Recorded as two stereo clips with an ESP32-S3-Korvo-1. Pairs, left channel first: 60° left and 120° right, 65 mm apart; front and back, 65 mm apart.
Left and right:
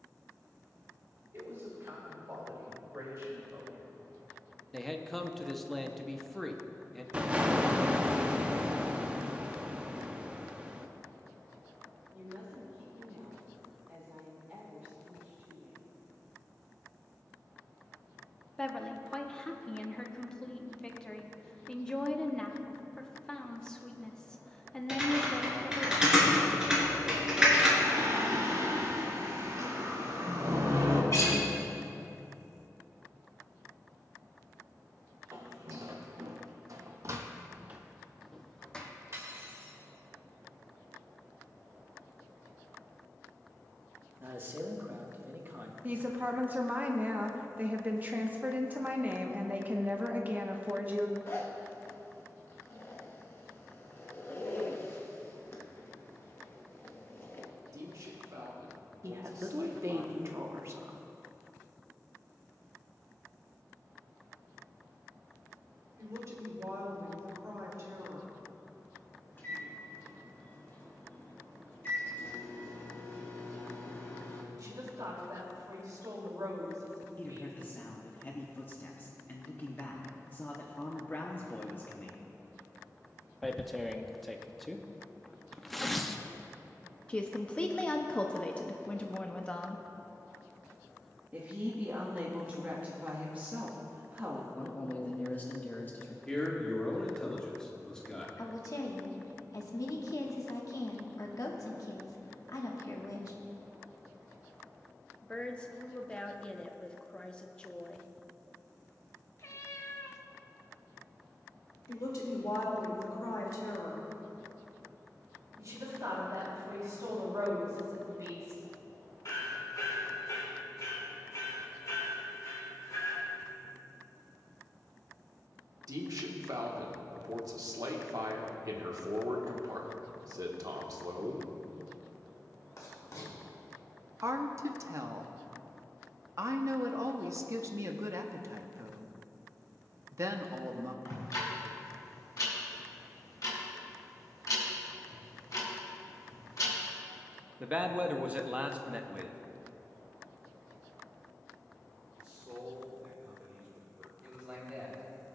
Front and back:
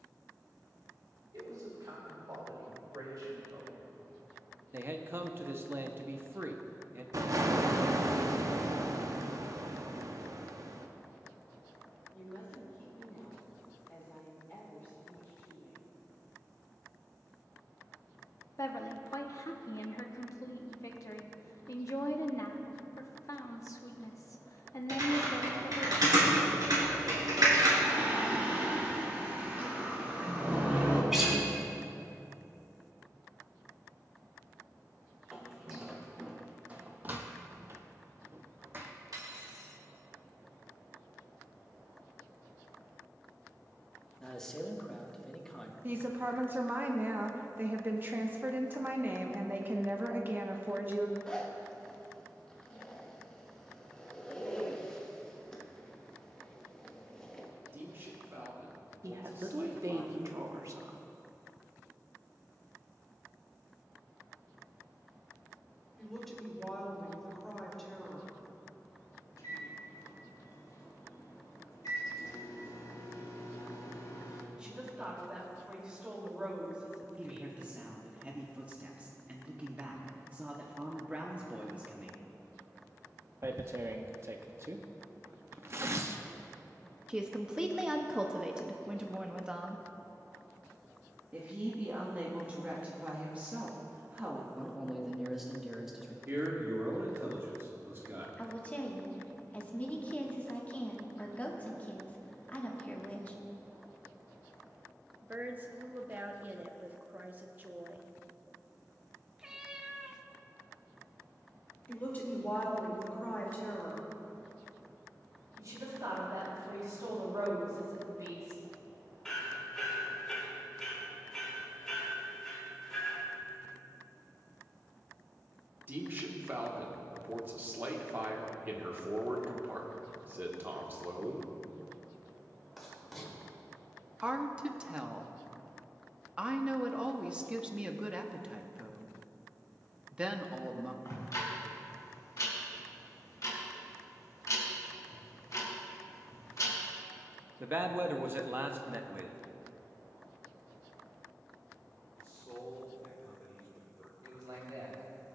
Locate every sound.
1.3 s a man speaking: 170° right, 4 m; by 3.9 s 155° right, 2 m
4.7 s a man speaking: 145° left, 0.7 m
7.1 s an explosion: 175° left, 0.7 m
12.1 s a woman speaking: 60° right, 3.5 m
18.6 s a woman speaking: 15° right, 1.0 m
24.9 s typing on a keyboard: 160° left, 3 m
27.8 s singing: 120° right, 2.0 m
31.1 s a guitar: 95° left, 2.5 m
35.3 s footsteps: 95° right, 2.5 m; by 38.9 s 130° left, 1.4 m
39.1 s cutlery clinking: 165° right, 1.8 m
44.2 s a man speaking: 80° right, 1.3 m
45.8 s a woman speaking: 155° right, 0.9 m
51.3 s a zipper: 70° left, 1.1 m
57.7 s a man speaking: 130° right, 2.5 m
59.0 s a woman speaking: 155° right, 1.0 m
66.0 s a woman speaking: 85° right, 2.5 m
69.4 s a microwave: 5° left, 3.5 m
74.5 s a woman speaking: 105° right, 2.5 m
77.2 s a man speaking: 115° left, 0.9 m
83.4 s tearing paper: 150° left, 0.6 m
87.1 s a woman speaking: 115° left, 0.6 m
91.3 s a woman speaking: 145° right, 1.1 m
94.5 s a man speaking: 100° left, 1.0 m
96.3 s a man speaking: 135° left, 1.7 m
98.4 s a woman speaking: 60° left, 1.3 m
105.2 s a woman speaking: 130° left, 0.7 m
109.4 s a cat meowing: 100° left, 0.7 m
111.9 s a woman speaking: 60° left, 2.5 m
115.6 s a woman speaking: 150° right, 3 m
119.2 s hammering: 80° left, 2.5 m
125.9 s a man speaking: 125° right, 1.4 m
132.8 s writing: 90° left, 2.5 m
134.2 s a woman speaking: 110° right, 0.8 m
141.1 s ticking: 30° left, 3.5 m
147.6 s a man speaking: 165° right, 0.7 m
152.2 s a man speaking: 60° right, 1.7 m
154.2 s a man speaking: 165° left, 3.5 m